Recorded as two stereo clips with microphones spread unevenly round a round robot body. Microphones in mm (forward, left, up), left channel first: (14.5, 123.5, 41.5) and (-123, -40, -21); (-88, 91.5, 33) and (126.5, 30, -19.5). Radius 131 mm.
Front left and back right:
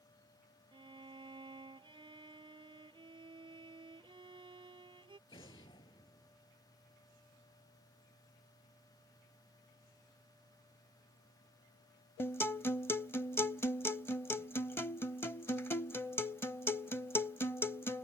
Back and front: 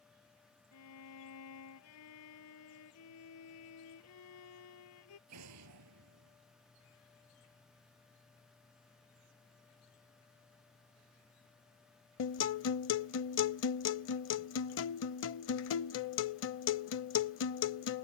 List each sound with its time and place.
0.7 s a violin: 160° left
5.3 s an explosion: 20° right
12.2 s a guitar: 130° left